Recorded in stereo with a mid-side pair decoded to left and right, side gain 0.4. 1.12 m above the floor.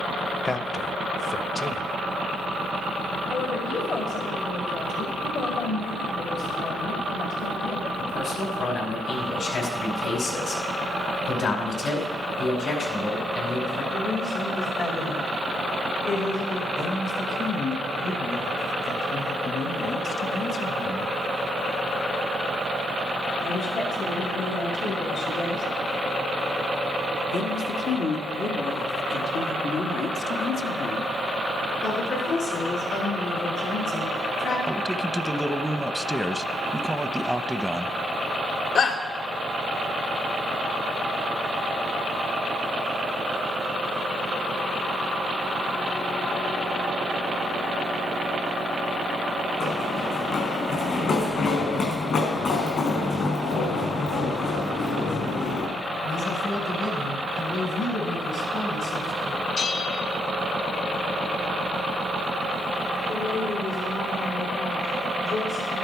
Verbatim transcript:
Chapter fifteen. Personal pronoun in English has three cases: the nominative, the objectionable, and the imperfect. It is things the king would make that he had no rights to answer him. I respectfully refer to this against. It was the king would make that he had no rights to answer him. While the professors and Reader Johnson tried to take you to the little room upstairs. We call it the Octagon. Ah!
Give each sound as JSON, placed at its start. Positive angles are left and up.
{"t": 0.5, "sound": "a man speaking", "azimuth_deg": 35, "distance_m": 1.2}
{"t": 3.3, "sound": "a woman speaking", "azimuth_deg": 70, "distance_m": 5.0}
{"t": 8.0, "sound": "a man speaking", "azimuth_deg": 65, "distance_m": 4.5}
{"t": 13.9, "sound": "a woman speaking", "azimuth_deg": 50, "distance_m": 1.9}
{"t": 16.7, "sound": "a woman speaking", "azimuth_deg": 50, "distance_m": 1.8}
{"t": 23.4, "sound": "a woman speaking", "azimuth_deg": 60, "distance_m": 6.5}
{"t": 27.3, "sound": "a woman speaking", "azimuth_deg": 65, "distance_m": 1.8}
{"t": 31.8, "sound": "a woman speaking", "azimuth_deg": 60, "distance_m": 6.0}
{"t": 34.7, "sound": "a man speaking", "azimuth_deg": -5, "distance_m": 0.8}
{"t": 38.8, "sound": "a shout", "azimuth_deg": 65, "distance_m": 2.5}
{"t": 49.6, "sound": "running footsteps", "azimuth_deg": 60, "distance_m": 4.5}
{"t": 56.0, "sound": "a man speaking", "azimuth_deg": 65, "distance_m": 6.5}
{"t": 59.6, "sound": "a bell", "azimuth_deg": 55, "distance_m": 2.5}
{"t": 63.1, "sound": "a woman speaking", "azimuth_deg": 65, "distance_m": 2.5}